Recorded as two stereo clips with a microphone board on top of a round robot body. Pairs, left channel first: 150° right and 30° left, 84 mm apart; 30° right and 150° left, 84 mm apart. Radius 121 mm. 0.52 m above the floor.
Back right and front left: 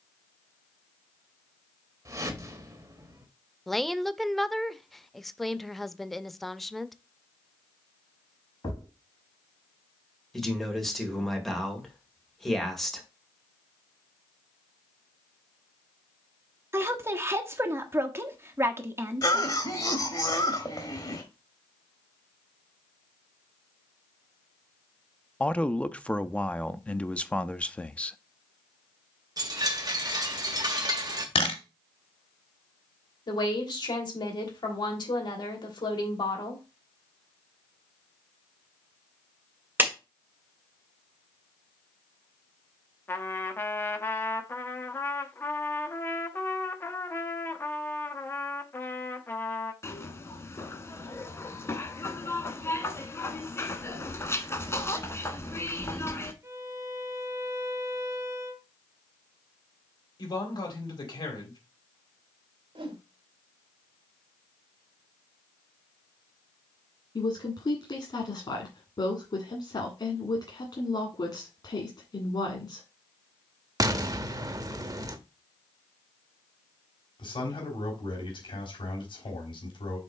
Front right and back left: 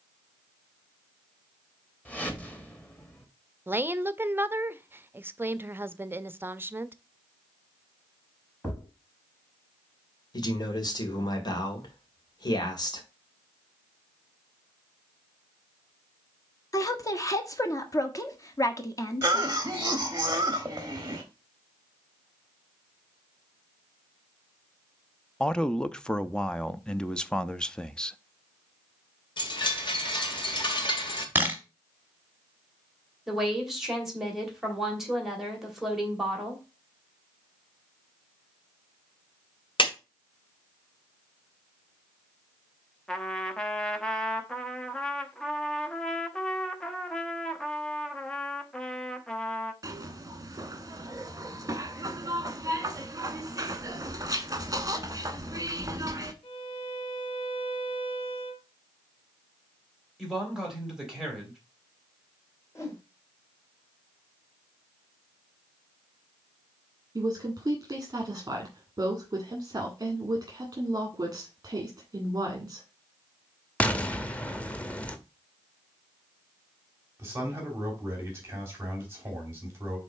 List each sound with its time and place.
2.0 s a whoosh: 35° left, 1.5 m
3.7 s a woman speaking: 125° left, 0.6 m
8.6 s a thud: 100° right, 1.8 m
10.3 s a man speaking: 65° right, 2 m
16.7 s a woman speaking: 15° right, 1.4 m
19.2 s a cough: 160° right, 1.5 m
25.4 s a man speaking: 95° right, 0.6 m
29.4 s a chime: 10° right, 1.7 m
31.4 s a camera shutter: 140° right, 1.1 m
33.3 s a woman speaking: 125° right, 2.5 m
39.8 s a clap: 35° right, 2 m
43.1 s a trumpet: 105° right, 1.0 m
49.8 s a zipper: 170° left, 1.3 m
56.4 s a violin: 30° right, 1.1 m
60.2 s a man speaking: 125° right, 3.5 m
62.8 s a whoosh: 25° left, 1.5 m
67.2 s a woman speaking: 165° right, 1.9 m
73.8 s an explosion: 40° left, 1.0 m
77.2 s a man speaking: 150° right, 3 m